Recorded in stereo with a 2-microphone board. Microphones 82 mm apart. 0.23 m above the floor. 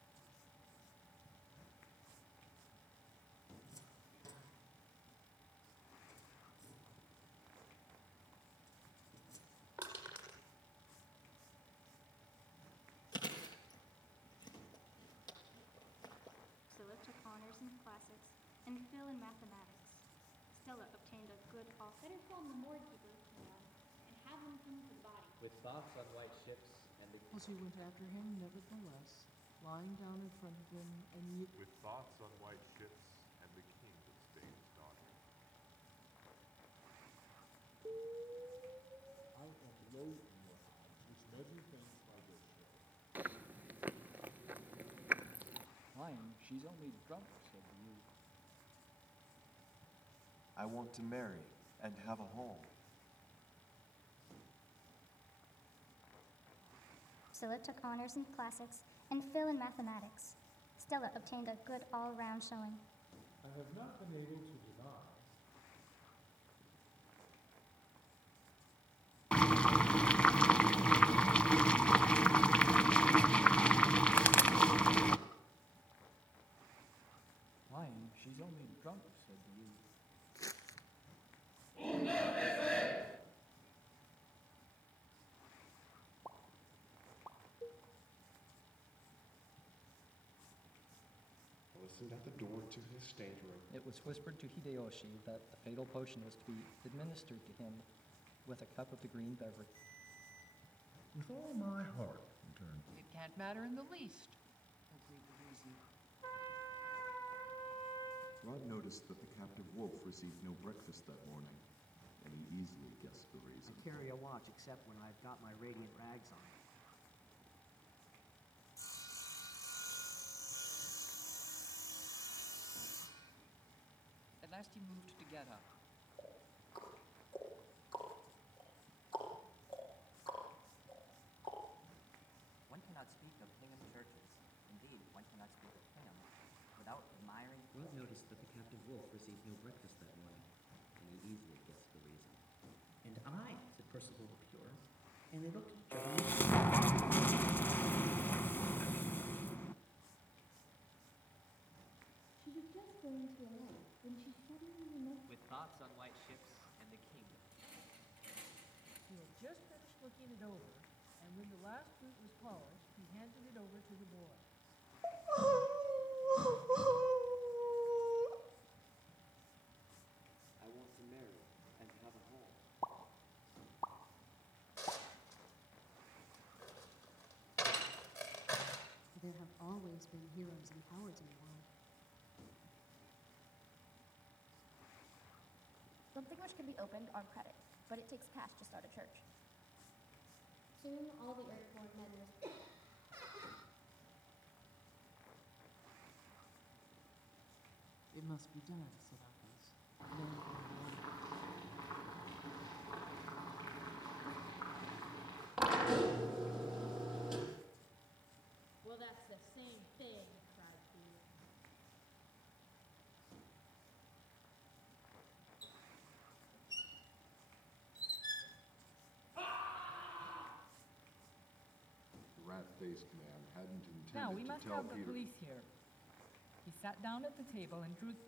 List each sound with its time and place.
3.6 s a cupboard door: 40° left (ahead or behind), 5.5 m
9.8 s crushing: 25° right (ahead or behind), 6 m
13.1 s chewing: 55° left (ahead or behind), 4.5 m
16.7 s a woman speaking: 15° left (ahead or behind), 1.8 m
22.0 s a woman speaking: 20° right (ahead or behind), 5.5 m
25.4 s a man speaking: 75° left (ahead or behind), 3.5 m
27.3 s a woman speaking: 50° left (ahead or behind), 1.6 m
31.6 s a man speaking: 40° right (ahead or behind), 1.2 m
37.9 s an explosion: 35° right (ahead or behind), 0.9 m
39.3 s a man speaking: 65° left (ahead or behind), 5 m
43.1 s chewing: 20° right (ahead or behind), 0.7 m
45.9 s a man speaking: 15° right (ahead or behind), 1.0 m
50.6 s a man speaking: 10° left (ahead or behind), 1.6 m
57.3 s a woman speaking: 40° left (ahead or behind), 1.2 m
63.4 s a man speaking: 65° left (ahead or behind), 6.5 m
69.3 s boiling: 15° left (ahead or behind), 0.9 m
74.2 s a pop: 25° left (ahead or behind), 1.2 m
77.7 s a man speaking: 25° left (ahead or behind), 1.8 m
80.3 s crumpling: 45° left (ahead or behind), 1.2 m
81.8 s a shout: 15° left (ahead or behind), 3 m
86.2 s a pop: 5° left (ahead or behind), 3 m
87.6 s a cowbell: 80° left, 3 m
91.7 s a man speaking: 15° left (ahead or behind), 5.5 m
93.7 s a man speaking: 5° left (ahead or behind), 0.9 m
99.8 s a ringtone: 85° left, 5 m
101.1 s a man speaking: 15° left (ahead or behind), 3 m
102.9 s a woman speaking: 10° right (ahead or behind), 1.2 m
106.2 s a trumpet: 80° left, 6.5 m
108.4 s a man speaking: 40° left (ahead or behind), 2.5 m
113.7 s a man speaking: 45° left (ahead or behind), 1.6 m
118.8 s sawing: 40° left (ahead or behind), 2.5 m
124.4 s a man speaking: centre (ahead or behind), 1.1 m
126.2 s ticking: 75° left (ahead or behind), 7.5 m
132.7 s a man speaking: 35° left (ahead or behind), 1.9 m
137.7 s a man speaking: 20° left (ahead or behind), 5 m
143.0 s a man speaking: 25° left (ahead or behind), 5 m
145.9 s an explosion: 25° left (ahead or behind), 0.6 m
152.4 s a woman speaking: 45° left (ahead or behind), 4 m
155.3 s a man speaking: centre (ahead or behind), 2.5 m
157.5 s a rattle: 10° right (ahead or behind), 5 m
159.1 s a woman speaking: 5° left (ahead or behind), 1.3 m
165.0 s crying: 10° right (ahead or behind), 4 m
170.6 s a man speaking: 20° right (ahead or behind), 4 m
172.8 s a pop: 50° left (ahead or behind), 1.9 m
174.8 s dishes clattering: 35° left (ahead or behind), 5 m
179.2 s a woman speaking: 50° left (ahead or behind), 1.6 m
186.2 s a woman speaking: 30° right (ahead or behind), 1.1 m
190.8 s a woman speaking: 50° left (ahead or behind), 7 m
192.4 s laughter: 30° right (ahead or behind), 4 m
198.1 s a woman speaking: 55° left (ahead or behind), 1.6 m
200.0 s boiling: 45° left (ahead or behind), 9.5 m
205.6 s a drill: 5° right (ahead or behind), 7.5 m
208.8 s a woman speaking: 65° left (ahead or behind), 2.5 m
215.6 s a squeak: 55° left (ahead or behind), 2 m
219.3 s a scream: 20° left (ahead or behind), 7.5 m
222.4 s a man speaking: 15° left (ahead or behind), 2 m
224.1 s a man speaking: 20° left (ahead or behind), 1.2 m